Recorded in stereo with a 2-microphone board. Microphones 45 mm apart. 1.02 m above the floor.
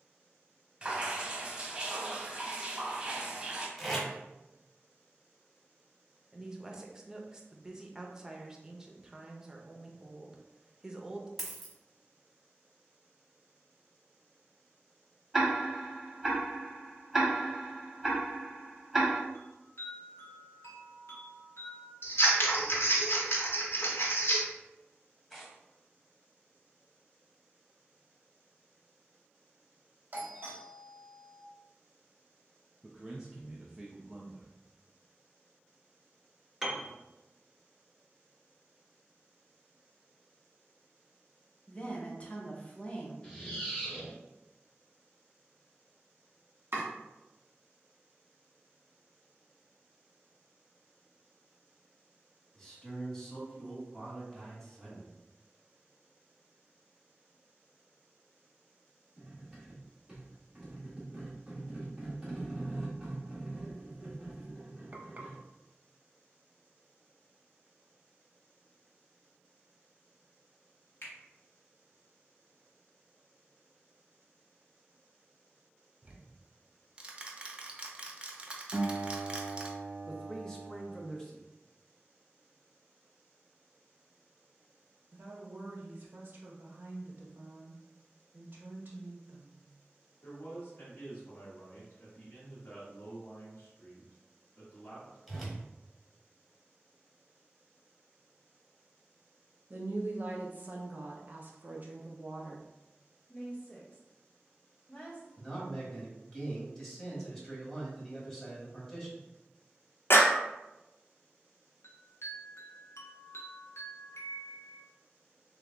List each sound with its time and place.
0.8 s dripping: 20° right (ahead or behind), 0.9 m
3.8 s tape being pulled: 5° left (ahead or behind), 1.4 m
6.3 s a woman speaking: 10° right (ahead or behind), 0.7 m
11.4 s a dropped coin: centre (ahead or behind), 1.0 m
15.3 s ticking: centre (ahead or behind), 1.1 m
19.3 s a chime: 75° left (ahead or behind), 1.0 m
22.0 s scissors: 60° left (ahead or behind), 1.0 m
25.3 s tearing paper: 10° left (ahead or behind), 1.4 m
30.1 s a doorbell: 45° right (ahead or behind), 1.1 m
32.8 s a man speaking: 15° right (ahead or behind), 0.5 m
36.6 s a piano: centre (ahead or behind), 0.7 m
41.7 s a woman speaking: 30° left (ahead or behind), 1.0 m
43.2 s a squeak: 20° left (ahead or behind), 1.4 m
46.7 s chopping: 55° right (ahead or behind), 1.5 m
52.5 s a man speaking: 5° left (ahead or behind), 1.9 m
59.2 s cutlery clinking: 15° right (ahead or behind), 1.5 m
64.9 s frying: 40° right (ahead or behind), 0.8 m
71.0 s a finger snap: 50° left (ahead or behind), 1.4 m
76.0 s ticking: 25° right (ahead or behind), 0.7 m
78.7 s a guitar: 40° right (ahead or behind), 1.5 m
80.1 s a man speaking: 15° left (ahead or behind), 0.7 m
85.1 s a woman speaking: 50° right (ahead or behind), 1.2 m
90.2 s a man speaking: 50° left (ahead or behind), 1.7 m
95.3 s a whoosh: 5° left (ahead or behind), 1.2 m
99.7 s a woman speaking: 40° right (ahead or behind), 0.6 m
103.3 s a woman speaking: 30° left (ahead or behind), 1.7 m
105.4 s a man speaking: 15° left (ahead or behind), 1.8 m
110.1 s a clap: 60° left (ahead or behind), 0.6 m
111.8 s a chime: 80° left, 0.6 m